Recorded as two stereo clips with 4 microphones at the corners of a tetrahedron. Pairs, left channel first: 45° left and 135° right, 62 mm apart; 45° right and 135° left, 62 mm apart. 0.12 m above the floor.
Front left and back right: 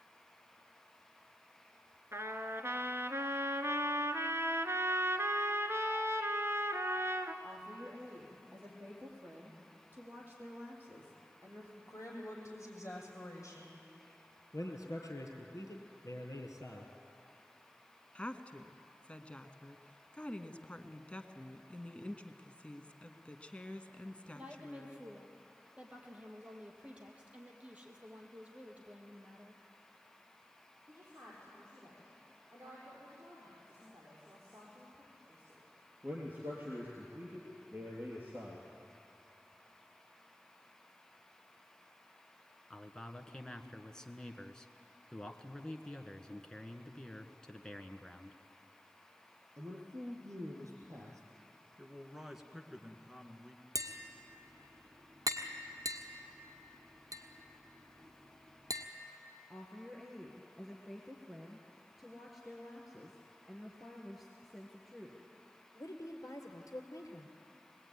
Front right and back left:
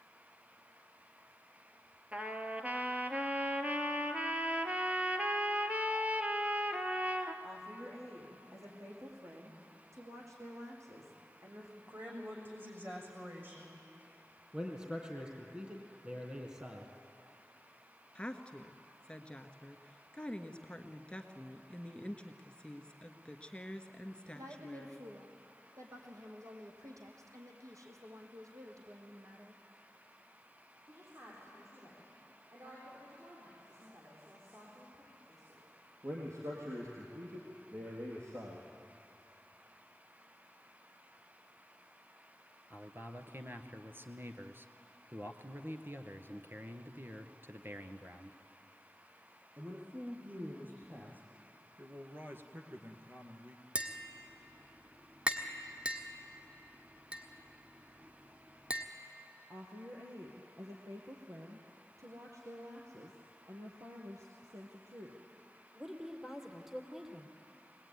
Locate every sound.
2.1 s a trumpet: 165° right, 1.3 m
7.4 s a woman speaking: 165° left, 6 m
11.8 s a woman speaking: 80° left, 6.5 m
14.5 s a man speaking: 60° left, 4 m
18.1 s a woman speaking: straight ahead, 1.3 m
24.4 s a woman speaking: 155° left, 4 m
30.9 s a woman speaking: 170° left, 7 m
36.0 s a man speaking: 165° left, 3.5 m
42.7 s a man speaking: 115° left, 1.6 m
49.6 s a man speaking: 165° right, 6 m
51.8 s a man speaking: 140° left, 2.0 m
53.8 s tapping: 155° right, 1.5 m
59.5 s a woman speaking: 135° left, 2.5 m
65.8 s a woman speaking: 50° left, 3 m